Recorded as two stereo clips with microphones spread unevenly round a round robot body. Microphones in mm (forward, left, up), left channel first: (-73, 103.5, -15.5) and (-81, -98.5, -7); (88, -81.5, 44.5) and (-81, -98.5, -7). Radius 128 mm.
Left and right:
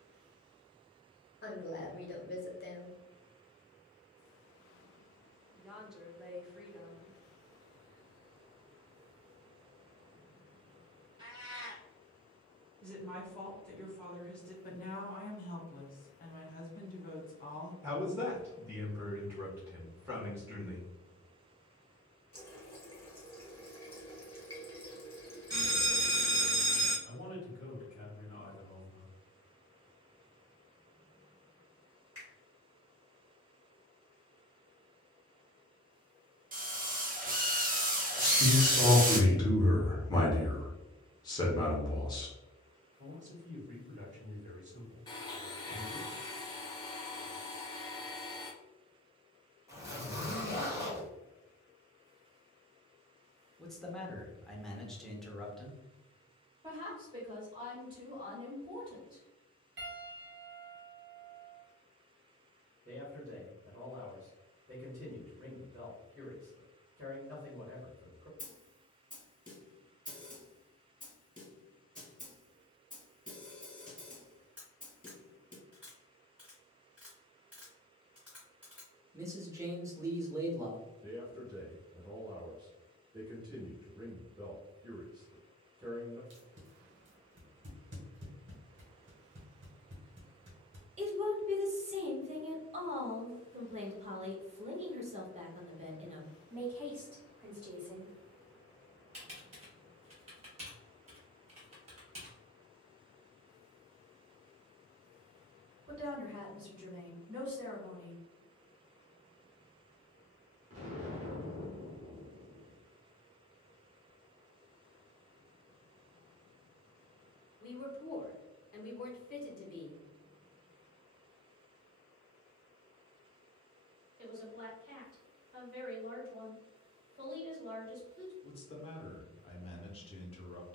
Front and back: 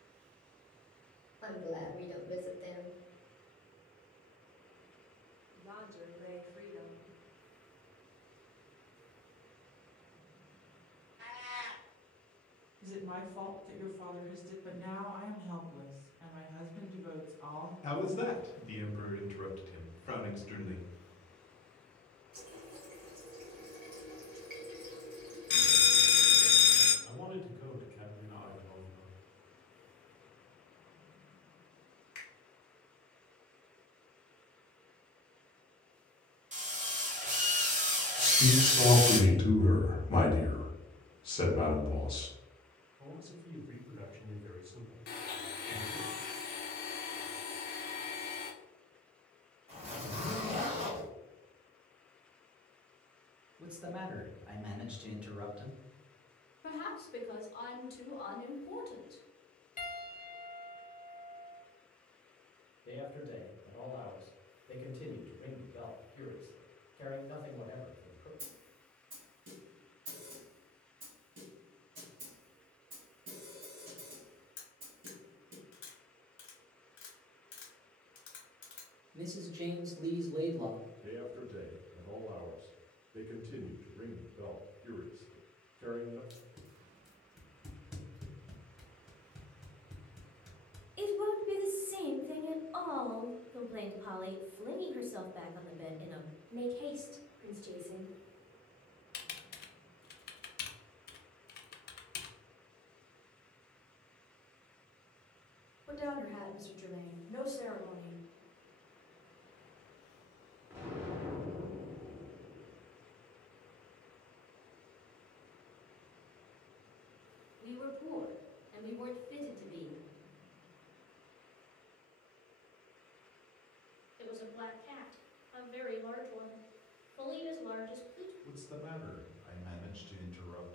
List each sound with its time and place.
1.4 s a woman speaking: 75° left, 1.1 m
5.6 s a woman speaking: straight behind, 0.9 m
11.2 s a cat meowing: 160° right, 1.8 m
12.8 s a woman speaking: 170° left, 1.0 m
14.6 s a woman speaking: 120° left, 1.1 m
17.8 s a man speaking: 20° right, 1.0 m
22.3 s a running tap: 165° left, 1.6 m
25.5 s a bell: 15° right, 0.5 m
27.1 s a man speaking: 55° left, 1.5 m
32.1 s a finger snap: 15° right, 1.4 m
36.5 s a drill: 140° right, 0.9 m
38.2 s a man speaking: 65° left, 0.8 m
43.0 s a man speaking: 140° right, 1.7 m
45.1 s a blender: 30° left, 0.6 m
49.7 s a zipper: 165° right, 1.8 m
53.6 s a man speaking: 165° left, 0.7 m
56.6 s a woman speaking: 20° right, 1.2 m
59.8 s a piano: 40° right, 0.7 m
62.9 s a man speaking: 50° right, 1.3 m
68.4 s a snare drum: 175° left, 1.9 m
74.6 s cutlery clinking: 5° right, 1.3 m
79.1 s a man speaking: 160° right, 1.0 m
81.0 s a man speaking: 150° right, 1.0 m
86.3 s tape being pulled: 100° right, 1.2 m
91.0 s a woman speaking: 130° right, 0.9 m
96.5 s a woman speaking: straight behind, 1.9 m
99.1 s typing on a keyboard: 25° right, 0.6 m
105.9 s a woman speaking: 75° right, 1.3 m
110.7 s an explosion: 130° right, 1.2 m
117.6 s a woman speaking: 75° left, 0.9 m
124.2 s a woman speaking: 45° right, 1.2 m
128.4 s a man speaking: 115° left, 0.8 m